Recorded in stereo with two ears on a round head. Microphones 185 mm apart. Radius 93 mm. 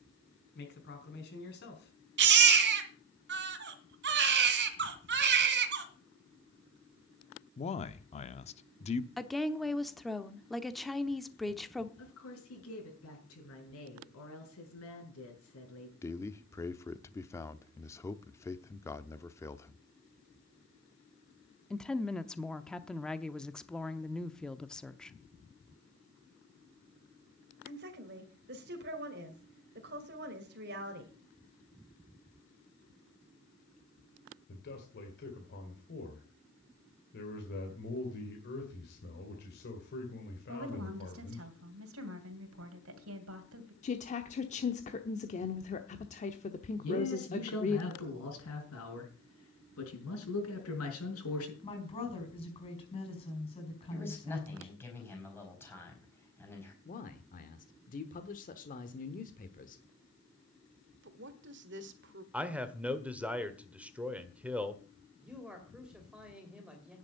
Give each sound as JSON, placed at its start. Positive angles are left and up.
{"t": 0.6, "sound": "a man speaking", "side_deg": 55, "distance_m": 5.0}
{"t": 2.2, "sound": "a baby crying", "side_deg": -55, "distance_m": 1.8}
{"t": 7.6, "sound": "a man speaking", "side_deg": 30, "distance_m": 0.8}
{"t": 9.2, "sound": "a woman speaking", "side_deg": 0, "distance_m": 1.0}
{"t": 12.0, "sound": "a woman speaking", "side_deg": 80, "distance_m": 6.0}
{"t": 16.0, "sound": "a man speaking", "side_deg": 15, "distance_m": 0.8}
{"t": 21.7, "sound": "a woman speaking", "side_deg": 5, "distance_m": 0.7}
{"t": 27.6, "sound": "a woman speaking", "side_deg": -50, "distance_m": 2.5}
{"t": 34.5, "sound": "a man speaking", "side_deg": 55, "distance_m": 2.5}
{"t": 40.5, "sound": "a woman speaking", "side_deg": -75, "distance_m": 2.5}
{"t": 43.8, "sound": "a woman speaking", "side_deg": 35, "distance_m": 0.9}
{"t": 46.8, "sound": "a man speaking", "side_deg": 85, "distance_m": 5.5}
{"t": 51.6, "sound": "a woman speaking", "side_deg": 30, "distance_m": 5.0}
{"t": 53.9, "sound": "a man speaking", "side_deg": 10, "distance_m": 4.5}
{"t": 56.9, "sound": "a man speaking", "side_deg": 40, "distance_m": 1.2}
{"t": 61.0, "sound": "a woman speaking", "side_deg": -60, "distance_m": 1.7}
{"t": 62.3, "sound": "a man speaking", "side_deg": -5, "distance_m": 1.4}
{"t": 65.2, "sound": "a man speaking", "side_deg": -5, "distance_m": 2.5}